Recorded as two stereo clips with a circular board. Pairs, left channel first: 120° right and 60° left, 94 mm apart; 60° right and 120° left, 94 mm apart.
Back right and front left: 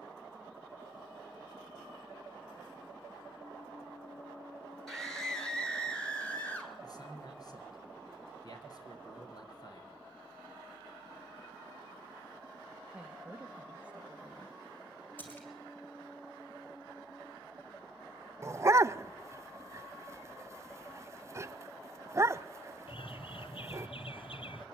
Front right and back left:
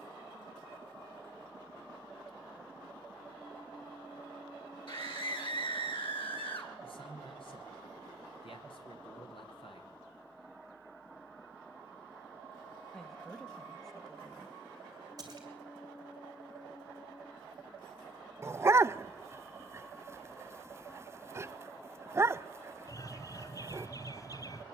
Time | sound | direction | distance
4.9 | a scream | 35° right | 4.5 m
6.8 | a man speaking | 75° right | 3.5 m
12.9 | a woman speaking | 15° left | 1.1 m
15.2 | a splash | 170° left | 4 m
18.4 | a dog barking | 85° left | 0.6 m
22.9 | a bird | 110° right | 0.9 m